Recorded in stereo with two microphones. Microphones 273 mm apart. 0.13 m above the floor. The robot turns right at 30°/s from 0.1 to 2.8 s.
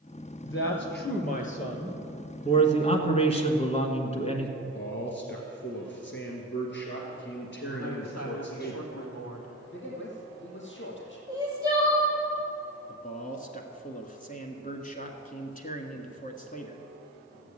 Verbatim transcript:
That's true, my son. Or the operation belonging to any. All stuck full of Sam Birdshot came The tearing in for its fate. Short, my lord. To begin with, he was shortish. Please don't! The ball stuck full of Sam Birdshot came tearing into Fort Slater.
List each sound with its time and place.
0.4 s a woman speaking: 115° left, 2 m; by 2.0 s 160° left, 2 m
2.5 s a man speaking: 25° left (ahead or behind), 1.4 m
4.6 s a man speaking: 45° left (ahead or behind), 2.5 m
7.8 s a woman speaking: 70° left (ahead or behind), 3 m
9.7 s a man speaking: 45° left (ahead or behind), 4 m
11.3 s crying: 15° right (ahead or behind), 3.5 m
12.9 s a man speaking: 30° left (ahead or behind), 1.4 m